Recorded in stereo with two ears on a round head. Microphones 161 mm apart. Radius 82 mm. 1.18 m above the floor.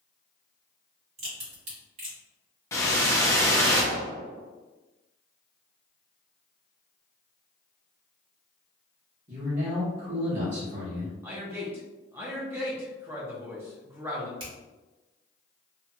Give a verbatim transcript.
You are now cool enough, Sephardia. "Iron Gate! Iron Gate!" cried the voice, growling.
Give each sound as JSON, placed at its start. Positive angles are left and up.
{"t": 1.2, "sound": "a crack", "side_deg": -35, "distance_m": 2.0}
{"t": 2.7, "sound": "a whoosh", "side_deg": 15, "distance_m": 0.6}
{"t": 9.3, "sound": "a man speaking", "side_deg": -40, "distance_m": 1.2}
{"t": 11.2, "sound": "a man speaking", "side_deg": -15, "distance_m": 0.8}
{"t": 14.4, "sound": "a finger snap", "side_deg": -30, "distance_m": 1.8}